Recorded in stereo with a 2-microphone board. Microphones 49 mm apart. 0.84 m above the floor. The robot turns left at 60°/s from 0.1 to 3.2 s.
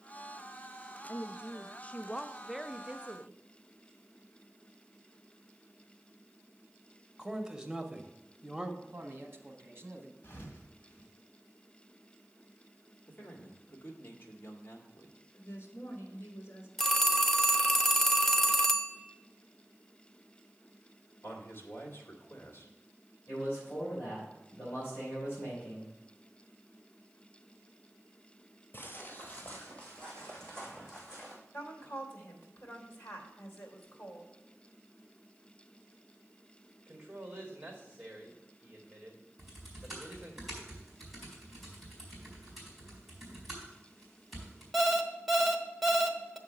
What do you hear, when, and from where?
1.1 s a woman speaking: 85° left, 0.5 m; by 3.4 s 45° right, 0.5 m
7.2 s a man speaking: 10° right (ahead or behind), 0.9 m
8.8 s a man speaking: 45° right (ahead or behind), 1.3 m
10.2 s a thud: 40° left (ahead or behind), 2 m
13.1 s a man speaking: 45° left (ahead or behind), 1.9 m
15.3 s a woman speaking: 60° left (ahead or behind), 3 m
16.8 s a phone ringing: 5° left (ahead or behind), 0.6 m
21.2 s a man speaking: 50° left (ahead or behind), 2 m
23.3 s a man speaking: 40° left (ahead or behind), 5 m
28.7 s footsteps: 50° left (ahead or behind), 1.2 m; by 31.3 s 15° left (ahead or behind), 4.5 m
31.5 s a woman speaking: 45° left (ahead or behind), 3 m
36.9 s a man speaking: 15° right (ahead or behind), 4 m
39.4 s typing on a keyboard: centre (ahead or behind), 4.5 m
44.7 s an alarm clock: centre (ahead or behind), 0.9 m